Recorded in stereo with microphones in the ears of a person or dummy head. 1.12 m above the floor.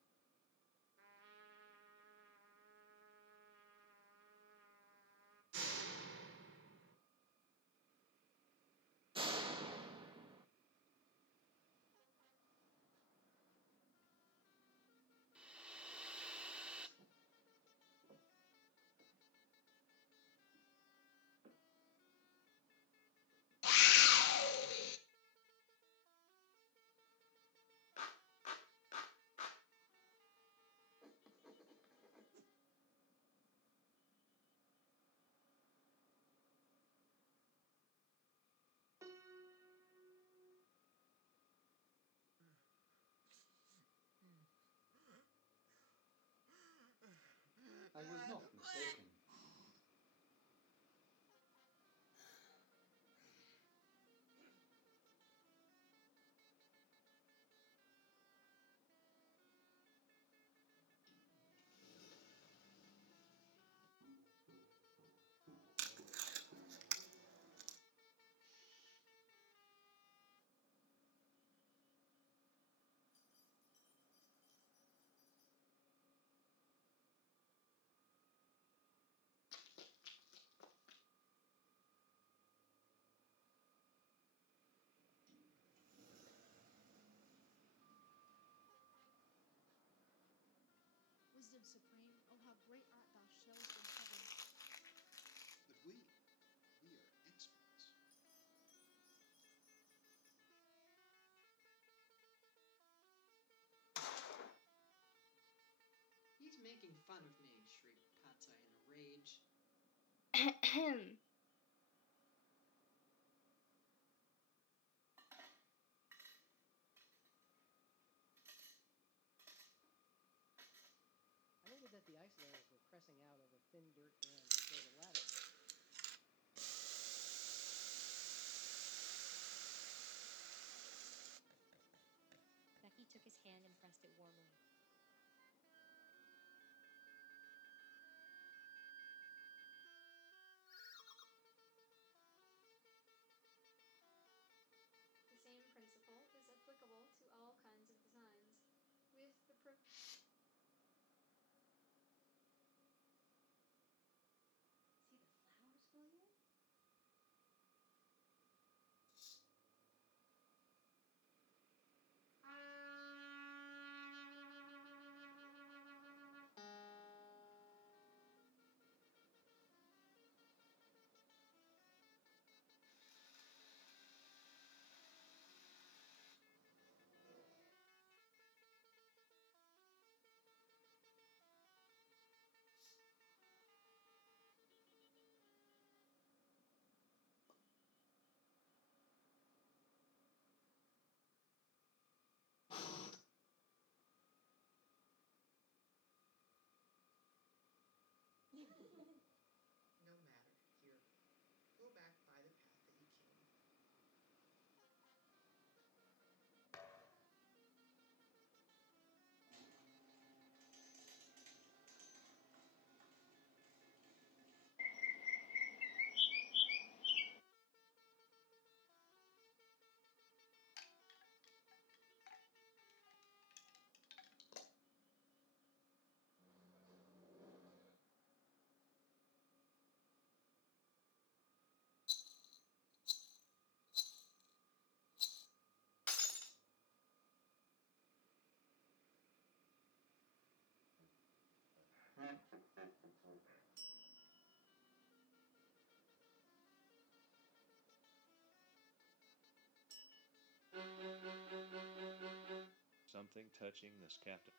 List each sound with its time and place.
1.0 s a trumpet: 65° right (ahead or behind), 1.8 m
5.5 s a door slam: 80° right, 5.5 m
9.2 s a door slam: 25° right (ahead or behind), 1.2 m
15.3 s a hair dryer: 5° right (ahead or behind), 1.0 m
17.0 s footsteps: 35° right (ahead or behind), 2.5 m; by 23.5 s 45° right (ahead or behind), 6.5 m
23.6 s a scream: 65° left (ahead or behind), 1.6 m
28.0 s a clap: 40° left (ahead or behind), 2.0 m
31.0 s writing: centre (ahead or behind), 2 m
32.3 s a whoosh: 50° right (ahead or behind), 0.8 m
39.0 s a piano: 20° right (ahead or behind), 0.7 m
42.4 s crying: 70° right (ahead or behind), 0.7 m
47.9 s a man speaking: 25° right (ahead or behind), 3 m
49.3 s breathing: 55° right (ahead or behind), 6.5 m
52.1 s a gasp: 75° left (ahead or behind), 2.5 m
54.3 s a cough: 45° right (ahead or behind), 5 m
60.8 s a sliding door: 60° left (ahead or behind), 2 m
64.0 s footsteps: 65° right (ahead or behind), 3.5 m; by 66.8 s 55° right (ahead or behind), 2.5 m
65.8 s tape being pulled: 65° right (ahead or behind), 1.2 m
68.4 s a camera shutter: 45° right (ahead or behind), 6 m
73.1 s keys jangling: 40° left (ahead or behind), 2.5 m
79.5 s running footsteps: 60° left (ahead or behind), 2.5 m; by 81.0 s 70° left (ahead or behind), 3.5 m
85.0 s a sliding door: 50° right (ahead or behind), 1.8 m
91.3 s a woman speaking: 75° left (ahead or behind), 1.3 m
93.5 s chopping: 20° left (ahead or behind), 0.5 m
95.7 s a man speaking: 50° left (ahead or behind), 2.5 m
98.1 s keys jangling: 10° left (ahead or behind), 2.5 m
104.0 s a gunshot: 70° left (ahead or behind), 0.8 m
106.4 s a woman speaking: 55° left (ahead or behind), 3 m
110.3 s throat clearing: 40° left (ahead or behind), 0.6 m
115.2 s dishes clattering: 15° right (ahead or behind), 1.7 m
121.6 s a man speaking: centre (ahead or behind), 0.6 m
124.2 s chewing: 55° right (ahead or behind), 0.5 m
126.5 s boiling: 70° right (ahead or behind), 0.5 m
131.5 s writing: 90° right, 5.5 m
132.8 s a woman speaking: 35° right (ahead or behind), 0.8 m
135.4 s a flute: 50° right (ahead or behind), 1.1 m
140.7 s a ringtone: 30° left (ahead or behind), 1.9 m
145.3 s a woman speaking: 5° right (ahead or behind), 3 m
149.8 s a whoosh: 65° left (ahead or behind), 3.5 m
155.0 s a woman speaking: 20° right (ahead or behind), 3.5 m
159.1 s cutlery clinking: 55° left (ahead or behind), 5.5 m
162.4 s a trumpet: 75° right (ahead or behind), 2.5 m
166.6 s a guitar: 30° left (ahead or behind), 1.7 m
172.8 s sawing: 50° left (ahead or behind), 2 m
176.5 s a microwave: 85° right, 4.5 m
182.7 s cutlery clinking: centre (ahead or behind), 3 m
187.5 s a pop: 45° left (ahead or behind), 2.5 m
192.7 s breathing: 35° left (ahead or behind), 1.5 m
198.5 s laughter: 30° right (ahead or behind), 0.7 m
200.0 s a man speaking: 70° right (ahead or behind), 3.5 m
206.7 s a thud: 20° left (ahead or behind), 1.1 m
209.5 s a squeak: 40° right (ahead or behind), 1.8 m
214.8 s a bird: 40° left (ahead or behind), 0.8 m
220.8 s a chime: 55° left (ahead or behind), 1.1 m
224.5 s a pop: 60° left (ahead or behind), 1.9 m
226.4 s a microwave: 20° right (ahead or behind), 3 m
232.1 s a rattle: 40° left (ahead or behind), 0.8 m
236.1 s breaking glass: 10° left (ahead or behind), 1.5 m
241.0 s laughter: 85° right, 4 m
243.8 s a bell: 60° right (ahead or behind), 2.5 m
250.7 s a violin: 40° right (ahead or behind), 1.4 m
253.1 s a man speaking: 40° right (ahead or behind), 0.6 m